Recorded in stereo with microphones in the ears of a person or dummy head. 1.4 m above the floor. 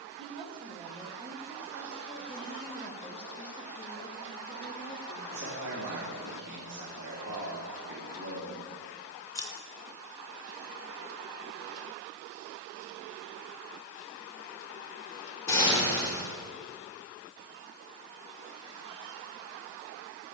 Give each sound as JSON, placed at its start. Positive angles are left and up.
{"t": 0.2, "sound": "a woman speaking", "side_deg": -30, "distance_m": 2.5}
{"t": 5.3, "sound": "a man speaking", "side_deg": -60, "distance_m": 3.5}
{"t": 9.3, "sound": "scissors", "side_deg": 20, "distance_m": 0.7}
{"t": 15.5, "sound": "an explosion", "side_deg": 15, "distance_m": 4.5}